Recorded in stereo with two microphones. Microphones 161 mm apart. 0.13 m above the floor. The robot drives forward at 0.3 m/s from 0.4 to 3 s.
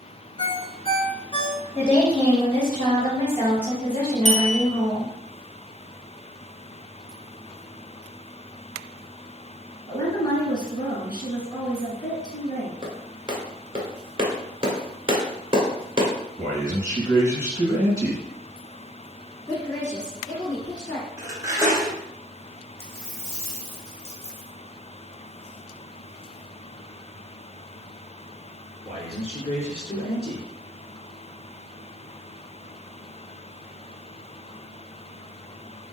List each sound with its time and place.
0.4 s a ringtone: 35° left (ahead or behind), 0.6 m
1.8 s a woman speaking: 40° left (ahead or behind), 2.0 m; by 5.2 s 35° left (ahead or behind), 2 m
4.2 s a bell: 40° right (ahead or behind), 1.0 m
9.9 s a woman speaking: 25° left (ahead or behind), 1.4 m
12.8 s a clap: 35° right (ahead or behind), 1.1 m
16.4 s a man speaking: 25° left (ahead or behind), 1.3 m
19.5 s a woman speaking: 10° left (ahead or behind), 2.0 m
21.2 s cutlery clinking: 20° right (ahead or behind), 1.2 m
22.8 s a dropped coin: 40° left (ahead or behind), 1.8 m
28.9 s a man speaking: 35° left (ahead or behind), 1.4 m